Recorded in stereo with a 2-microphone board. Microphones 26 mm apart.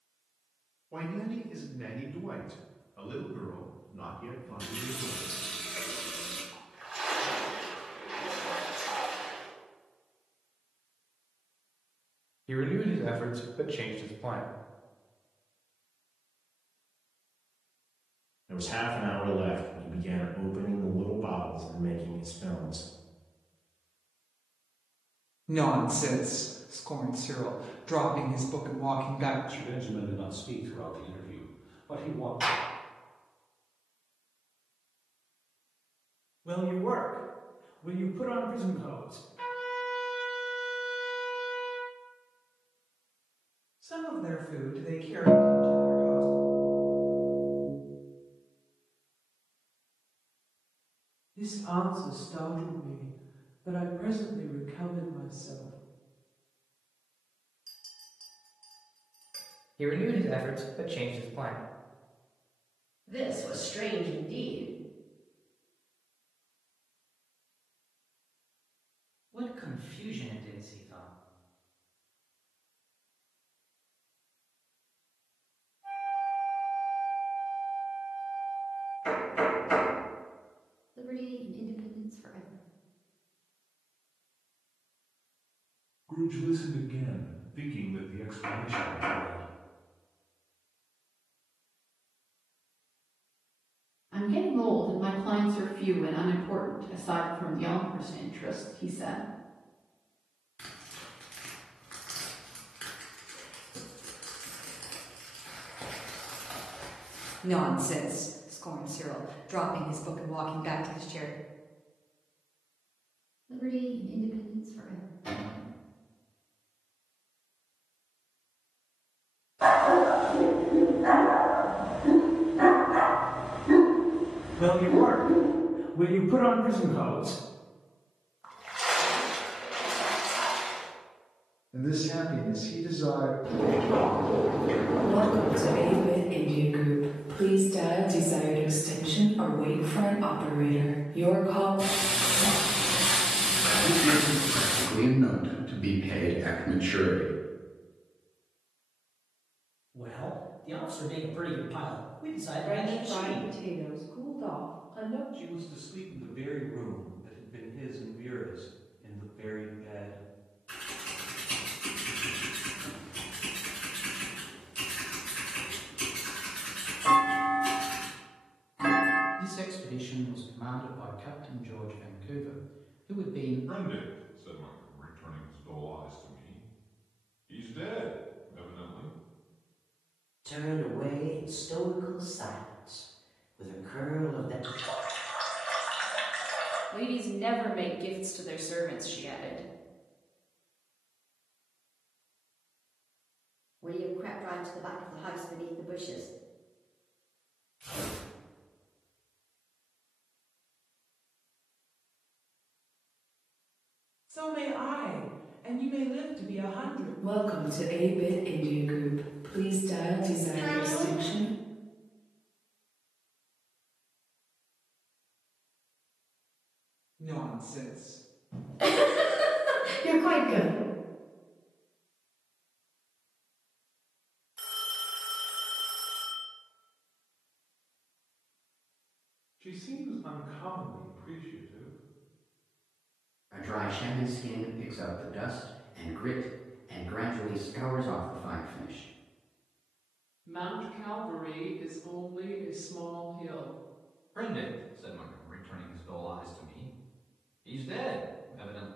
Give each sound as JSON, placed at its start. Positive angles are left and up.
{"t": 0.9, "sound": "a man speaking", "side_deg": -25, "distance_m": 1.3}
{"t": 4.4, "sound": "a running tap", "side_deg": 55, "distance_m": 1.2}
{"t": 6.5, "sound": "a splash", "side_deg": -5, "distance_m": 1.7}
{"t": 12.5, "sound": "a man speaking", "side_deg": 30, "distance_m": 0.5}
{"t": 18.5, "sound": "a man speaking", "side_deg": 15, "distance_m": 0.9}
{"t": 25.5, "sound": "a woman speaking", "side_deg": 40, "distance_m": 0.6}
{"t": 29.4, "sound": "a man speaking", "side_deg": 65, "distance_m": 1.4}
{"t": 32.4, "sound": "a gunshot", "side_deg": -25, "distance_m": 1.6}
{"t": 36.5, "sound": "a woman speaking", "side_deg": 65, "distance_m": 0.9}
{"t": 39.4, "sound": "a trumpet", "side_deg": 70, "distance_m": 1.1}
{"t": 43.8, "sound": "a woman speaking", "side_deg": -10, "distance_m": 1.4}
{"t": 45.3, "sound": "a guitar", "side_deg": -85, "distance_m": 0.9}
{"t": 51.4, "sound": "a woman speaking", "side_deg": 90, "distance_m": 1.2}
{"t": 57.7, "sound": "a clink", "side_deg": 40, "distance_m": 0.9}
{"t": 59.8, "sound": "a man speaking", "side_deg": -15, "distance_m": 0.5}
{"t": 63.1, "sound": "a woman speaking", "side_deg": 30, "distance_m": 1.4}
{"t": 69.3, "sound": "a man speaking", "side_deg": -50, "distance_m": 0.9}
{"t": 75.8, "sound": "a flute", "side_deg": 15, "distance_m": 1.2}
{"t": 79.0, "sound": "knocking", "side_deg": 60, "distance_m": 1.2}
{"t": 81.0, "sound": "a woman speaking", "side_deg": -40, "distance_m": 0.5}
{"t": 86.1, "sound": "a man speaking", "side_deg": 15, "distance_m": 0.6}
{"t": 88.4, "sound": "knocking", "side_deg": -70, "distance_m": 1.0}
{"t": 94.1, "sound": "a woman speaking", "side_deg": 75, "distance_m": 1.1}
{"t": 100.6, "sound": "tearing paper", "side_deg": 60, "distance_m": 0.8}
{"t": 107.4, "sound": "a woman speaking", "side_deg": 40, "distance_m": 0.6}
{"t": 113.5, "sound": "a woman speaking", "side_deg": 0, "distance_m": 1.2}
{"t": 115.2, "sound": "a cupboard door", "side_deg": 60, "distance_m": 1.6}
{"t": 119.6, "sound": "a dog barking", "side_deg": -20, "distance_m": 1.1}
{"t": 124.6, "sound": "a woman speaking", "side_deg": 50, "distance_m": 0.5}
{"t": 128.4, "sound": "a splash", "side_deg": -25, "distance_m": 0.6}
{"t": 131.7, "sound": "a man speaking", "side_deg": 60, "distance_m": 0.6}
{"t": 133.4, "sound": "boiling", "side_deg": -25, "distance_m": 1.3}
{"t": 135.1, "sound": "a woman speaking", "side_deg": -35, "distance_m": 1.0}
{"t": 141.8, "sound": "frying", "side_deg": 60, "distance_m": 1.3}
{"t": 143.8, "sound": "a man speaking", "side_deg": -50, "distance_m": 0.8}
{"t": 149.9, "sound": "a man speaking", "side_deg": -5, "distance_m": 1.2}
{"t": 152.5, "sound": "a woman speaking", "side_deg": 70, "distance_m": 1.6}
{"t": 155.3, "sound": "a man speaking", "side_deg": -45, "distance_m": 0.8}
{"t": 160.7, "sound": "scissors", "side_deg": 70, "distance_m": 1.4}
{"t": 167.1, "sound": "a clunk", "side_deg": 0, "distance_m": 1.5}
{"t": 169.4, "sound": "a man speaking", "side_deg": 10, "distance_m": 1.0}
{"t": 173.7, "sound": "a man speaking", "side_deg": 65, "distance_m": 1.5}
{"t": 180.4, "sound": "a woman speaking", "side_deg": 85, "distance_m": 1.9}
{"t": 184.6, "sound": "a running tap", "side_deg": 40, "distance_m": 0.6}
{"t": 186.9, "sound": "a woman speaking", "side_deg": 60, "distance_m": 0.6}
{"t": 193.8, "sound": "a woman speaking", "side_deg": -55, "distance_m": 0.6}
{"t": 197.8, "sound": "tearing paper", "side_deg": 65, "distance_m": 1.9}
{"t": 204.3, "sound": "a woman speaking", "side_deg": -70, "distance_m": 1.0}
{"t": 207.2, "sound": "a woman speaking", "side_deg": 65, "distance_m": 1.2}
{"t": 210.5, "sound": "a child speaking", "side_deg": 65, "distance_m": 1.9}
{"t": 217.2, "sound": "a woman speaking", "side_deg": -70, "distance_m": 0.8}
{"t": 218.5, "sound": "a giggle", "side_deg": 50, "distance_m": 1.0}
{"t": 224.6, "sound": "a phone ringing", "side_deg": -40, "distance_m": 0.7}
{"t": 229.6, "sound": "a man speaking", "side_deg": 40, "distance_m": 1.1}
{"t": 233.5, "sound": "a man speaking", "side_deg": 10, "distance_m": 0.8}
{"t": 240.5, "sound": "a woman speaking", "side_deg": 45, "distance_m": 0.8}
{"t": 244.3, "sound": "a man speaking", "side_deg": 50, "distance_m": 1.5}